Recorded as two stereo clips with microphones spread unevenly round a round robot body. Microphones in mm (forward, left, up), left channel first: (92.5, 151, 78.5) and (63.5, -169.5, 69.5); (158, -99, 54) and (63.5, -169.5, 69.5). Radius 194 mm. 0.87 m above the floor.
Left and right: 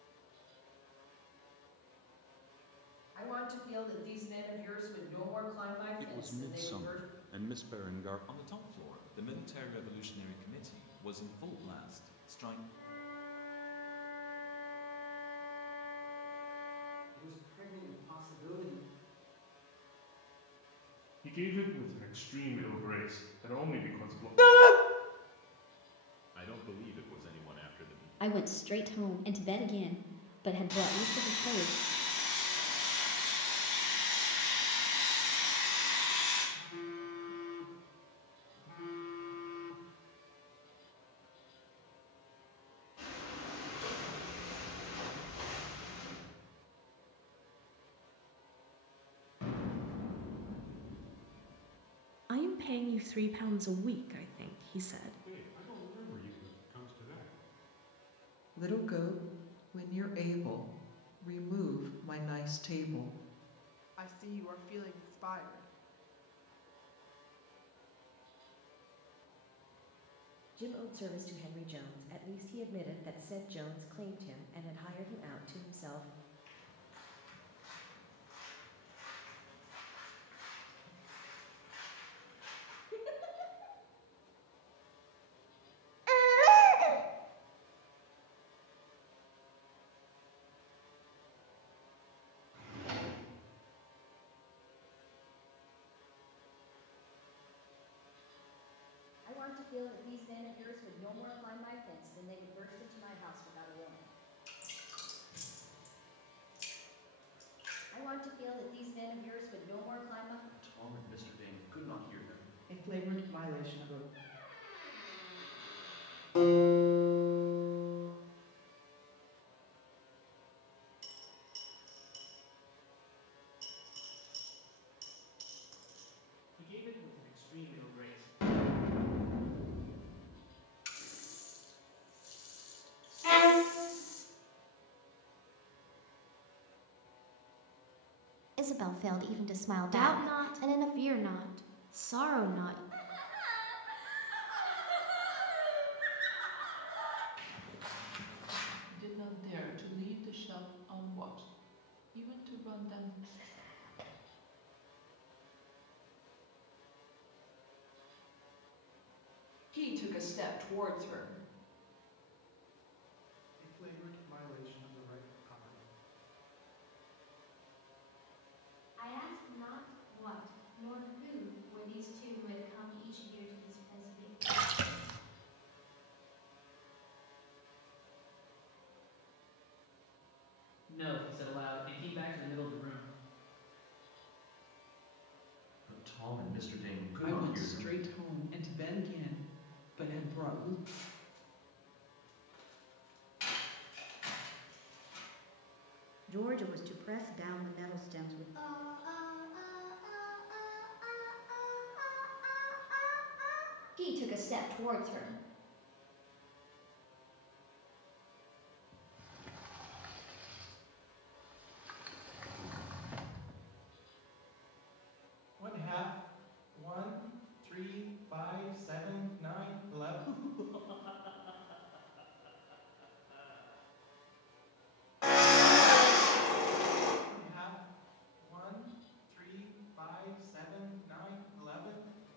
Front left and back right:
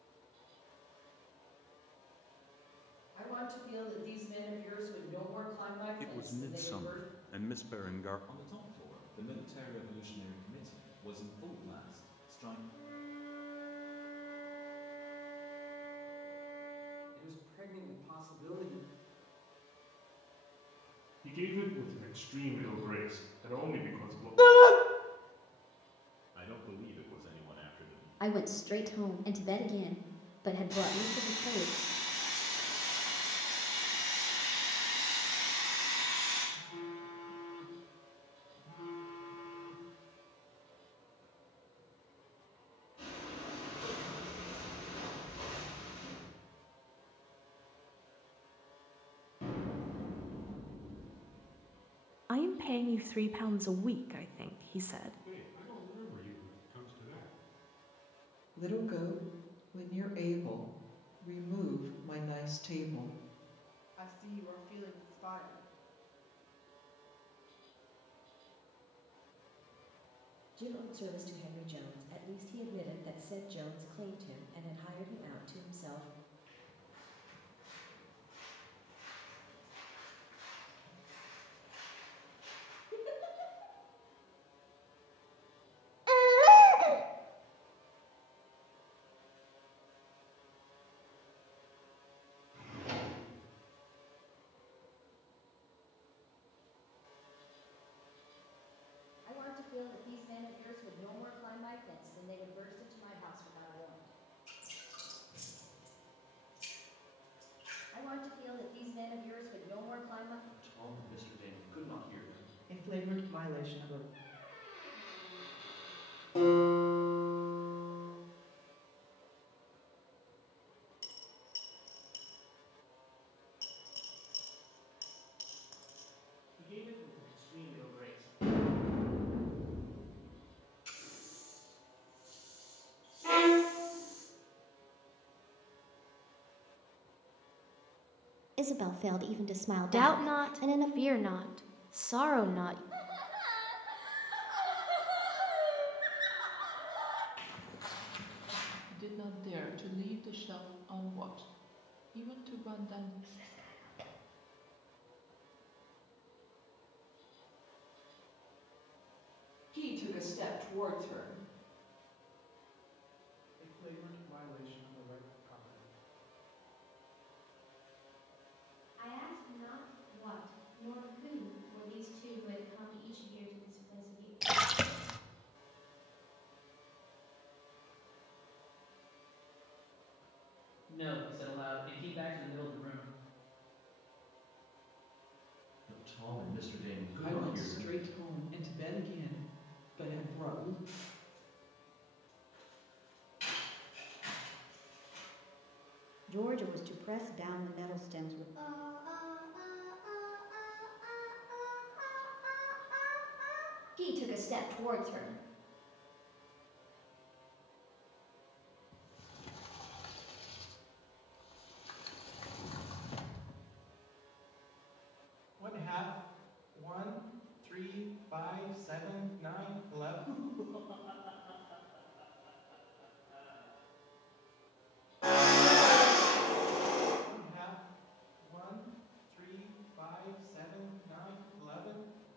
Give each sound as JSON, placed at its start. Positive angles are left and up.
{"t": 3.1, "sound": "a woman speaking", "azimuth_deg": 35, "distance_m": 4.0}
{"t": 6.0, "sound": "a man speaking", "azimuth_deg": -20, "distance_m": 0.6}
{"t": 8.3, "sound": "a man speaking", "azimuth_deg": 90, "distance_m": 1.0}
{"t": 12.7, "sound": "a flute", "azimuth_deg": 65, "distance_m": 2.5}
{"t": 17.1, "sound": "a man speaking", "azimuth_deg": -160, "distance_m": 1.9}
{"t": 21.2, "sound": "a man speaking", "azimuth_deg": 155, "distance_m": 0.8}
{"t": 24.4, "sound": "a shout", "azimuth_deg": 25, "distance_m": 0.8}
{"t": 26.4, "sound": "a man speaking", "azimuth_deg": 175, "distance_m": 0.8}
{"t": 28.2, "sound": "a woman speaking", "azimuth_deg": 20, "distance_m": 0.9}
{"t": 30.7, "sound": "sawing", "azimuth_deg": 95, "distance_m": 1.7}
{"t": 36.5, "sound": "a phone buzzing", "azimuth_deg": 40, "distance_m": 0.6}
{"t": 43.0, "sound": "breathing", "azimuth_deg": 75, "distance_m": 2.5}
{"t": 49.4, "sound": "an explosion", "azimuth_deg": 50, "distance_m": 2.5}
{"t": 52.3, "sound": "a woman speaking", "azimuth_deg": -65, "distance_m": 0.6}
{"t": 55.2, "sound": "a man speaking", "azimuth_deg": 10, "distance_m": 2.5}
{"t": 58.6, "sound": "a woman speaking", "azimuth_deg": 40, "distance_m": 1.1}
{"t": 64.0, "sound": "a woman speaking", "azimuth_deg": 50, "distance_m": 0.9}
{"t": 70.6, "sound": "a woman speaking", "azimuth_deg": -175, "distance_m": 0.8}
{"t": 76.5, "sound": "footsteps", "azimuth_deg": 70, "distance_m": 1.6}
{"t": 82.9, "sound": "a giggle", "azimuth_deg": 15, "distance_m": 1.9}
{"t": 86.1, "sound": "a baby crying", "azimuth_deg": -90, "distance_m": 0.6}
{"t": 92.5, "sound": "a drawer", "azimuth_deg": -145, "distance_m": 1.3}
{"t": 99.2, "sound": "a woman speaking", "azimuth_deg": 15, "distance_m": 1.2}
{"t": 104.5, "sound": "dripping", "azimuth_deg": 90, "distance_m": 2.5}
{"t": 107.9, "sound": "a woman speaking", "azimuth_deg": 155, "distance_m": 1.3}
{"t": 110.5, "sound": "a man speaking", "azimuth_deg": 40, "distance_m": 2.5}
{"t": 112.7, "sound": "a man speaking", "azimuth_deg": -160, "distance_m": 1.5}
{"t": 114.1, "sound": "a squeak", "azimuth_deg": 40, "distance_m": 2.5}
{"t": 116.3, "sound": "a guitar", "azimuth_deg": 55, "distance_m": 2.5}
{"t": 121.0, "sound": "a dropped coin", "azimuth_deg": -80, "distance_m": 2.5}
{"t": 126.6, "sound": "a man speaking", "azimuth_deg": 140, "distance_m": 1.1}
{"t": 128.4, "sound": "an explosion", "azimuth_deg": 85, "distance_m": 2.0}
{"t": 130.8, "sound": "a running tap", "azimuth_deg": 90, "distance_m": 1.1}
{"t": 133.2, "sound": "a violin", "azimuth_deg": 125, "distance_m": 0.6}
{"t": 138.6, "sound": "a woman speaking", "azimuth_deg": -110, "distance_m": 0.6}
{"t": 139.9, "sound": "a woman speaking", "azimuth_deg": -55, "distance_m": 0.8}
{"t": 142.9, "sound": "laughter", "azimuth_deg": -95, "distance_m": 0.9}
{"t": 147.4, "sound": "footsteps", "azimuth_deg": -45, "distance_m": 1.3}
{"t": 148.9, "sound": "a woman speaking", "azimuth_deg": -90, "distance_m": 1.3}
{"t": 153.2, "sound": "whispering", "azimuth_deg": -170, "distance_m": 0.8}
{"t": 159.7, "sound": "a woman speaking", "azimuth_deg": 75, "distance_m": 2.5}
{"t": 163.6, "sound": "a man speaking", "azimuth_deg": 50, "distance_m": 2.5}
{"t": 169.0, "sound": "a woman speaking", "azimuth_deg": 70, "distance_m": 4.0}
{"t": 174.4, "sound": "a splash", "azimuth_deg": -50, "distance_m": 0.7}
{"t": 180.9, "sound": "a man speaking", "azimuth_deg": 40, "distance_m": 1.4}
{"t": 185.9, "sound": "a man speaking", "azimuth_deg": 80, "distance_m": 4.0}
{"t": 187.2, "sound": "a woman speaking", "azimuth_deg": 50, "distance_m": 2.0}
{"t": 190.9, "sound": "dishes clattering", "azimuth_deg": 55, "distance_m": 2.5}
{"t": 196.3, "sound": "a woman speaking", "azimuth_deg": -140, "distance_m": 0.7}
{"t": 198.6, "sound": "singing", "azimuth_deg": 150, "distance_m": 1.0}
{"t": 204.0, "sound": "a woman speaking", "azimuth_deg": -160, "distance_m": 1.3}
{"t": 208.9, "sound": "a sliding door", "azimuth_deg": -10, "distance_m": 0.7}
{"t": 215.6, "sound": "a man speaking", "azimuth_deg": -170, "distance_m": 1.9}
{"t": 220.3, "sound": "laughter", "azimuth_deg": 100, "distance_m": 0.9}
{"t": 225.2, "sound": "a drill", "azimuth_deg": 85, "distance_m": 3.0}
{"t": 227.2, "sound": "a man speaking", "azimuth_deg": 65, "distance_m": 4.0}